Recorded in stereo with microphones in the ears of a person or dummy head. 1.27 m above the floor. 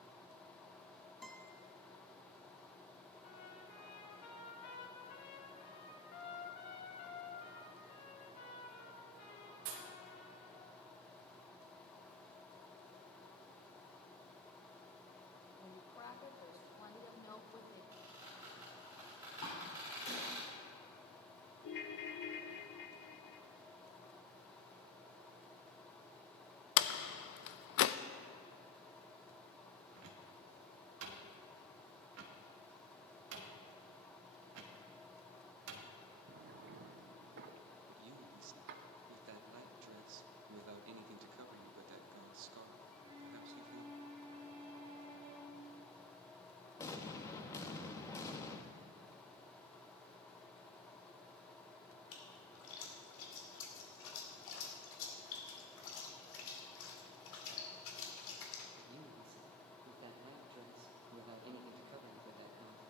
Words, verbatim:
When you crack it, there's plenty of milk within it. Without anything to cover you but that gauze scarf. Perhaps you feel... You with that black dress, without anything to cover you but that gauze.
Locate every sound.
1.2 s a guitar: 5° left (ahead or behind), 0.7 m
3.2 s a trumpet: 60° left (ahead or behind), 2.5 m
9.7 s a pop: 55° right (ahead or behind), 1.8 m
15.6 s a woman speaking: 20° left (ahead or behind), 1.0 m
17.9 s a squeak: 5° right (ahead or behind), 4.5 m
19.4 s a door slam: 40° left (ahead or behind), 3.5 m
21.6 s a ringtone: 60° left (ahead or behind), 0.9 m
26.8 s a door slam: 65° left (ahead or behind), 0.5 m
29.9 s a cupboard door: 70° right (ahead or behind), 1.3 m
36.3 s a drawer: 65° right (ahead or behind), 0.7 m
37.9 s a man speaking: 75° right (ahead or behind), 0.9 m
42.9 s a flute: 25° right (ahead or behind), 1.3 m
46.8 s an explosion: 15° left (ahead or behind), 1.1 m
52.1 s a splash: 75° left (ahead or behind), 2 m
58.8 s a man speaking: 20° right (ahead or behind), 0.8 m